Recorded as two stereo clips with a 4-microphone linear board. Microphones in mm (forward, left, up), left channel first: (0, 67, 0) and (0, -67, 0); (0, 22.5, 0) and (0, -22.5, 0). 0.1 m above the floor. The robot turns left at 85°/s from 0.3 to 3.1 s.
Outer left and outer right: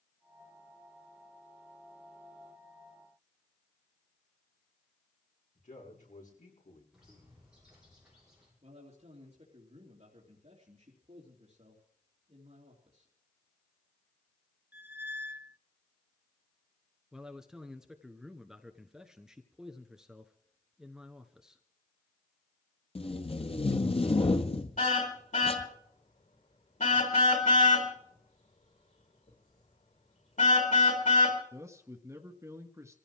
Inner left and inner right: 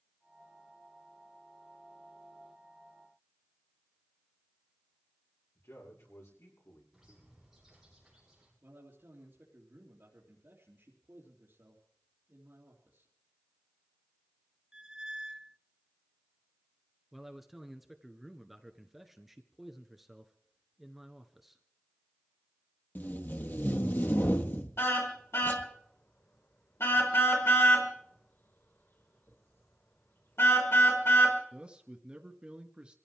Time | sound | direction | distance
5.5 | a man speaking | 75° left (ahead or behind) | 8 m
6.9 | a bird | 5° right (ahead or behind) | 9.5 m
8.6 | a man speaking | 55° right (ahead or behind) | 3 m
14.7 | a squeak | 15° right (ahead or behind) | 0.8 m
17.1 | a man speaking | 5° right (ahead or behind) | 1.2 m
22.9 | tape being pulled | 45° left (ahead or behind) | 1.3 m
24.8 | a car horn | 70° left (ahead or behind) | 4.5 m
31.5 | a man speaking | 20° right (ahead or behind) | 1.2 m